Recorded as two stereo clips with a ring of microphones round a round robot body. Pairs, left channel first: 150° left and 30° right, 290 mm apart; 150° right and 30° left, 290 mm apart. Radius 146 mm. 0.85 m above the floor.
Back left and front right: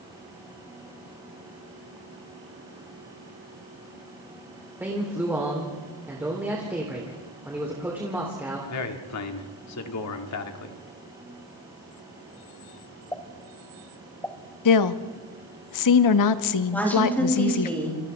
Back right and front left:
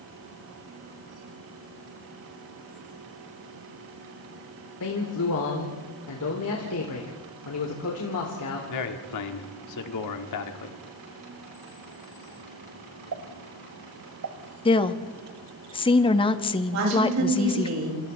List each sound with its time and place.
4.8 s a man speaking: 115° right, 3 m
8.7 s a man speaking: 175° right, 2 m
13.1 s a pop: 70° left, 1.8 m
14.7 s a woman speaking: 140° left, 1.0 m
16.7 s a woman speaking: 65° left, 6 m